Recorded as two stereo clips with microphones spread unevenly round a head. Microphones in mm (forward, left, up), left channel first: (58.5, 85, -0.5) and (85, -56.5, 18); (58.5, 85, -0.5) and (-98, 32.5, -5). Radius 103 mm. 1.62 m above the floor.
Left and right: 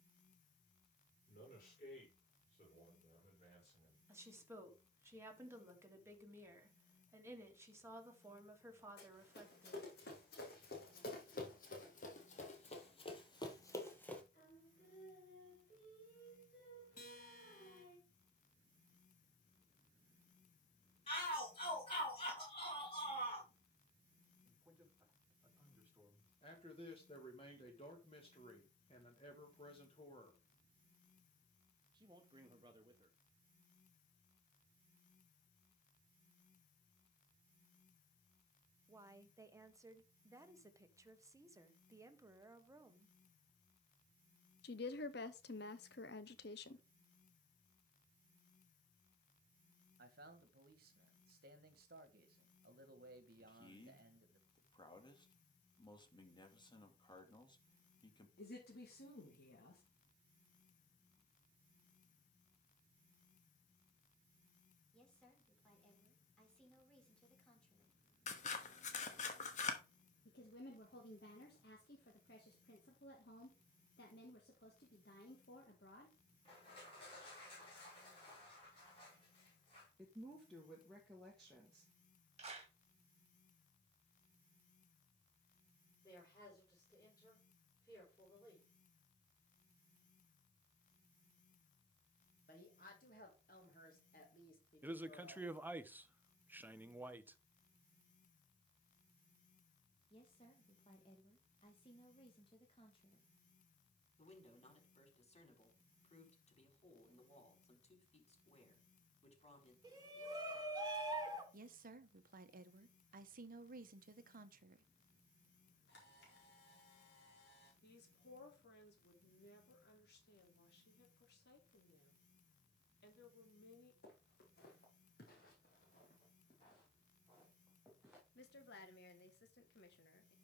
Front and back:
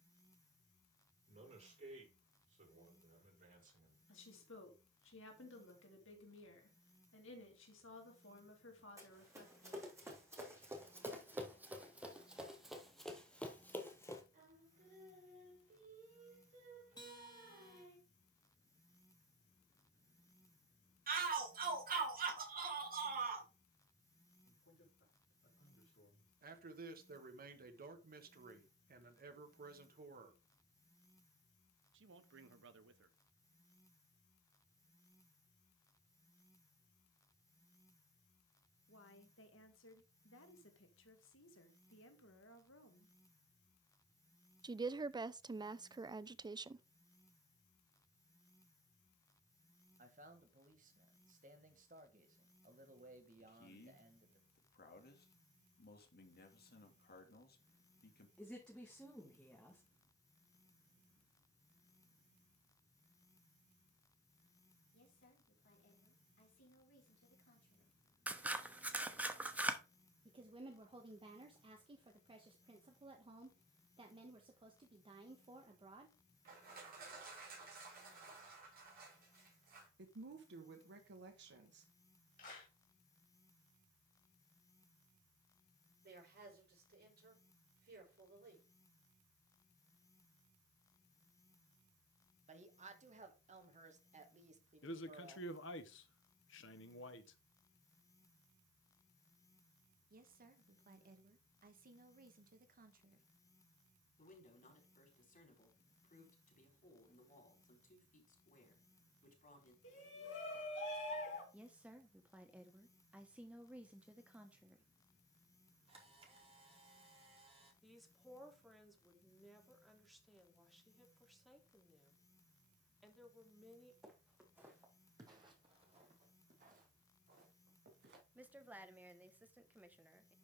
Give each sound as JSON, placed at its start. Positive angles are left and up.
{"t": 1.3, "sound": "a man speaking", "azimuth_deg": 150, "distance_m": 7.0}
{"t": 4.1, "sound": "a woman speaking", "azimuth_deg": -10, "distance_m": 2.5}
{"t": 9.0, "sound": "running footsteps", "azimuth_deg": 125, "distance_m": 4.5}
{"t": 14.3, "sound": "singing", "azimuth_deg": 160, "distance_m": 4.0}
{"t": 17.0, "sound": "a guitar", "azimuth_deg": 85, "distance_m": 3.5}
{"t": 21.1, "sound": "a shout", "azimuth_deg": 165, "distance_m": 3.0}
{"t": 24.4, "sound": "a man speaking", "azimuth_deg": 0, "distance_m": 4.5}
{"t": 26.4, "sound": "a man speaking", "azimuth_deg": 170, "distance_m": 1.6}
{"t": 31.9, "sound": "a man speaking", "azimuth_deg": -150, "distance_m": 1.0}
{"t": 38.9, "sound": "a woman speaking", "azimuth_deg": -10, "distance_m": 1.5}
{"t": 44.6, "sound": "a woman speaking", "azimuth_deg": 130, "distance_m": 0.6}
{"t": 50.0, "sound": "a man speaking", "azimuth_deg": -110, "distance_m": 1.3}
{"t": 53.4, "sound": "a man speaking", "azimuth_deg": 40, "distance_m": 2.0}
{"t": 58.4, "sound": "a woman speaking", "azimuth_deg": 105, "distance_m": 2.0}
{"t": 64.9, "sound": "a woman speaking", "azimuth_deg": 15, "distance_m": 4.5}
{"t": 68.3, "sound": "scissors", "azimuth_deg": 120, "distance_m": 1.1}
{"t": 70.2, "sound": "a woman speaking", "azimuth_deg": 140, "distance_m": 1.4}
{"t": 76.5, "sound": "crushing", "azimuth_deg": 170, "distance_m": 4.5}
{"t": 80.0, "sound": "a woman speaking", "azimuth_deg": -170, "distance_m": 1.3}
{"t": 82.4, "sound": "a clap", "azimuth_deg": -35, "distance_m": 2.0}
{"t": 86.0, "sound": "a man speaking", "azimuth_deg": 175, "distance_m": 5.5}
{"t": 92.5, "sound": "a woman speaking", "azimuth_deg": 150, "distance_m": 2.0}
{"t": 94.8, "sound": "a man speaking", "azimuth_deg": -5, "distance_m": 1.0}
{"t": 100.1, "sound": "a woman speaking", "azimuth_deg": 170, "distance_m": 1.3}
{"t": 104.2, "sound": "a man speaking", "azimuth_deg": 55, "distance_m": 4.0}
{"t": 109.8, "sound": "a shout", "azimuth_deg": -15, "distance_m": 4.5}
{"t": 111.5, "sound": "a woman speaking", "azimuth_deg": -75, "distance_m": 0.9}
{"t": 115.9, "sound": "a camera shutter", "azimuth_deg": 140, "distance_m": 3.0}
{"t": 117.8, "sound": "a woman speaking", "azimuth_deg": 110, "distance_m": 3.0}
{"t": 124.0, "sound": "footsteps", "azimuth_deg": 110, "distance_m": 3.5}
{"t": 128.3, "sound": "a woman speaking", "azimuth_deg": 120, "distance_m": 1.4}